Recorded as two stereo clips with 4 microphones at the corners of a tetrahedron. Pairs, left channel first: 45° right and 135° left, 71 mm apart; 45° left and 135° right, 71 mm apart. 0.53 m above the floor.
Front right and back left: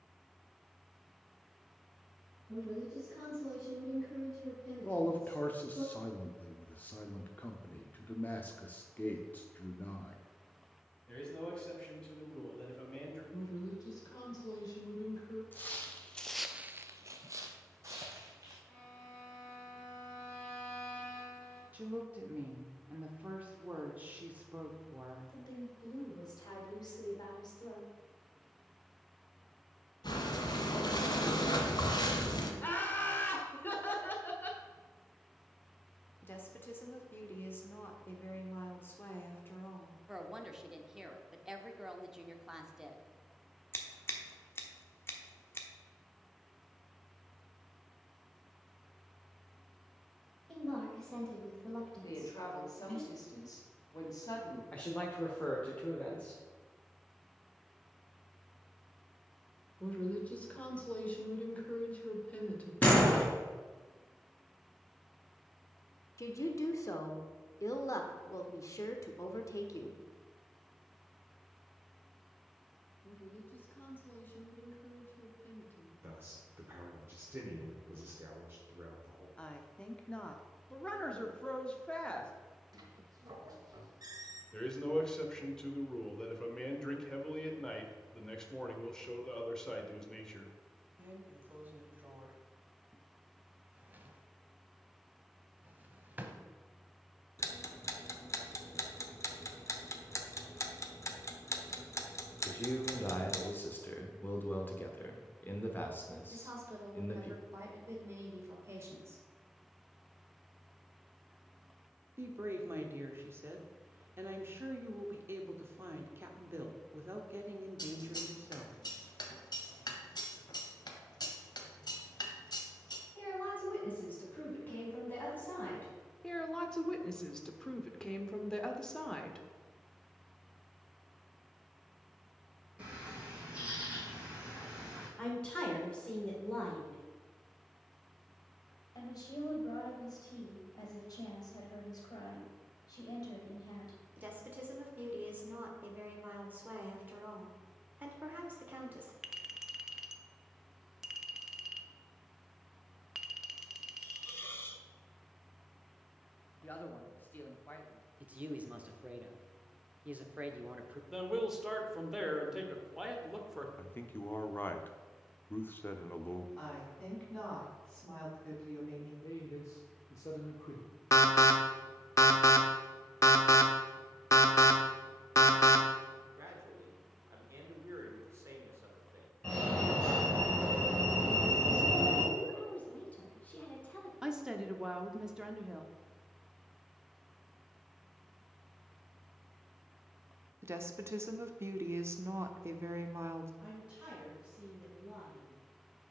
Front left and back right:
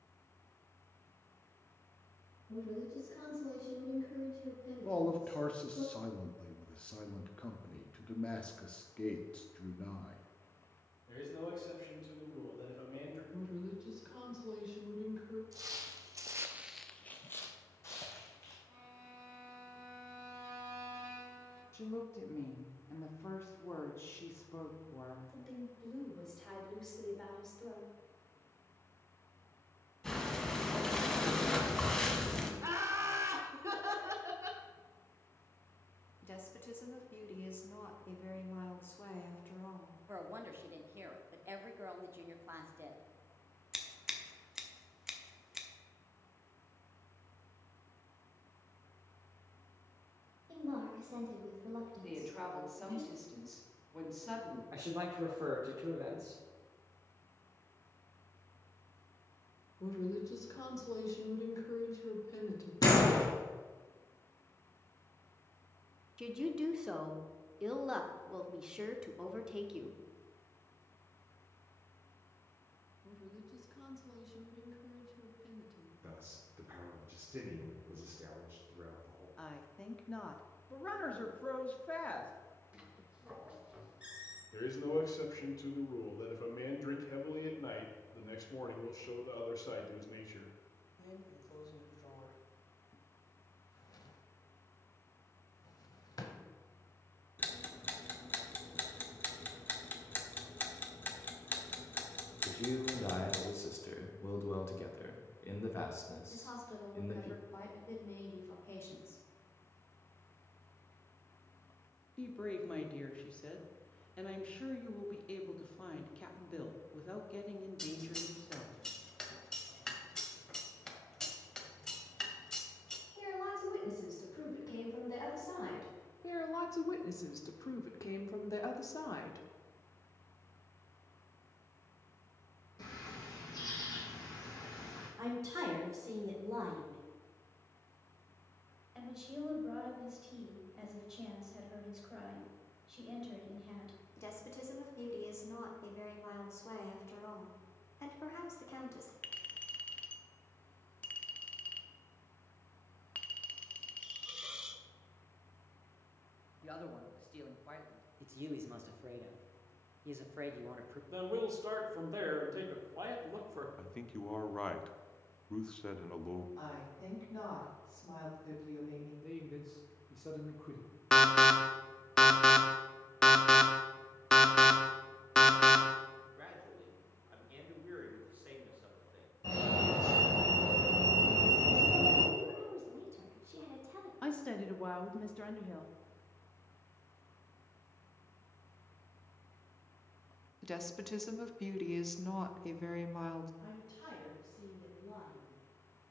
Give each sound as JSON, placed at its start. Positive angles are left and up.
{"t": 2.5, "sound": "a woman speaking", "azimuth_deg": 60, "distance_m": 3.5}
{"t": 4.8, "sound": "a man speaking", "azimuth_deg": -15, "distance_m": 0.8}
{"t": 11.1, "sound": "a man speaking", "azimuth_deg": 30, "distance_m": 3.0}
{"t": 13.3, "sound": "a woman speaking", "azimuth_deg": -60, "distance_m": 1.9}
{"t": 15.5, "sound": "footsteps", "azimuth_deg": -110, "distance_m": 1.5}
{"t": 18.7, "sound": "a violin", "azimuth_deg": -115, "distance_m": 2.5}
{"t": 21.7, "sound": "a woman speaking", "azimuth_deg": 80, "distance_m": 0.9}
{"t": 25.3, "sound": "a woman speaking", "azimuth_deg": -40, "distance_m": 2.5}
{"t": 30.0, "sound": "breathing", "azimuth_deg": -35, "distance_m": 1.2}
{"t": 32.6, "sound": "laughter", "azimuth_deg": -100, "distance_m": 1.4}
{"t": 36.2, "sound": "a woman speaking", "azimuth_deg": 0, "distance_m": 1.4}
{"t": 40.1, "sound": "a woman speaking", "azimuth_deg": -150, "distance_m": 0.9}
{"t": 43.7, "sound": "scissors", "azimuth_deg": -60, "distance_m": 1.0}
{"t": 50.5, "sound": "a woman speaking", "azimuth_deg": -125, "distance_m": 2.5}
{"t": 52.0, "sound": "a woman speaking", "azimuth_deg": -45, "distance_m": 2.5}
{"t": 54.7, "sound": "a man speaking", "azimuth_deg": -110, "distance_m": 1.2}
{"t": 59.8, "sound": "a woman speaking", "azimuth_deg": 20, "distance_m": 1.7}
{"t": 62.8, "sound": "a door slam", "azimuth_deg": 25, "distance_m": 3.5}
{"t": 66.2, "sound": "a woman speaking", "azimuth_deg": -60, "distance_m": 1.2}
{"t": 73.0, "sound": "a woman speaking", "azimuth_deg": -55, "distance_m": 1.3}
{"t": 76.0, "sound": "a man speaking", "azimuth_deg": 180, "distance_m": 1.5}
{"t": 79.4, "sound": "a woman speaking", "azimuth_deg": -10, "distance_m": 0.7}
{"t": 80.7, "sound": "a woman speaking", "azimuth_deg": 5, "distance_m": 1.0}
{"t": 82.7, "sound": "a squeak", "azimuth_deg": 155, "distance_m": 1.5}
{"t": 84.5, "sound": "a man speaking", "azimuth_deg": 35, "distance_m": 1.4}
{"t": 91.0, "sound": "a drawer", "azimuth_deg": 70, "distance_m": 0.9}
{"t": 97.4, "sound": "ticking", "azimuth_deg": -15, "distance_m": 0.8}
{"t": 102.5, "sound": "a man speaking", "azimuth_deg": 5, "distance_m": 1.1}
{"t": 106.3, "sound": "a woman speaking", "azimuth_deg": 90, "distance_m": 2.0}
{"t": 112.2, "sound": "a woman speaking", "azimuth_deg": 110, "distance_m": 1.1}
{"t": 117.8, "sound": "scissors", "azimuth_deg": -35, "distance_m": 1.3}
{"t": 123.2, "sound": "a woman speaking", "azimuth_deg": 20, "distance_m": 4.5}
{"t": 126.2, "sound": "a woman speaking", "azimuth_deg": 30, "distance_m": 1.0}
{"t": 132.8, "sound": "a bird", "azimuth_deg": 60, "distance_m": 3.5}
{"t": 135.2, "sound": "a woman speaking", "azimuth_deg": -120, "distance_m": 1.5}
{"t": 138.9, "sound": "a woman speaking", "azimuth_deg": -55, "distance_m": 2.5}
{"t": 144.2, "sound": "a woman speaking", "azimuth_deg": 80, "distance_m": 1.8}
{"t": 149.2, "sound": "a clink", "azimuth_deg": 65, "distance_m": 0.5}
{"t": 154.0, "sound": "a hiss", "azimuth_deg": -65, "distance_m": 0.7}
{"t": 156.6, "sound": "a man speaking", "azimuth_deg": -10, "distance_m": 0.8}
{"t": 158.2, "sound": "a man speaking", "azimuth_deg": -165, "distance_m": 0.9}
{"t": 161.1, "sound": "a man speaking", "azimuth_deg": -145, "distance_m": 1.3}
{"t": 163.8, "sound": "a man speaking", "azimuth_deg": -25, "distance_m": 0.7}
{"t": 166.6, "sound": "a woman speaking", "azimuth_deg": 35, "distance_m": 4.5}
{"t": 169.2, "sound": "a man speaking", "azimuth_deg": -45, "distance_m": 0.9}
{"t": 171.1, "sound": "an alarm", "azimuth_deg": -35, "distance_m": 0.7}
{"t": 176.4, "sound": "a man speaking", "azimuth_deg": 165, "distance_m": 1.8}
{"t": 179.4, "sound": "a fire alarm", "azimuth_deg": 30, "distance_m": 3.5}
{"t": 182.3, "sound": "a woman speaking", "azimuth_deg": -105, "distance_m": 1.5}
{"t": 184.2, "sound": "a woman speaking", "azimuth_deg": 75, "distance_m": 0.9}
{"t": 190.6, "sound": "a woman speaking", "azimuth_deg": 130, "distance_m": 0.7}
{"t": 193.6, "sound": "a woman speaking", "azimuth_deg": 60, "distance_m": 3.5}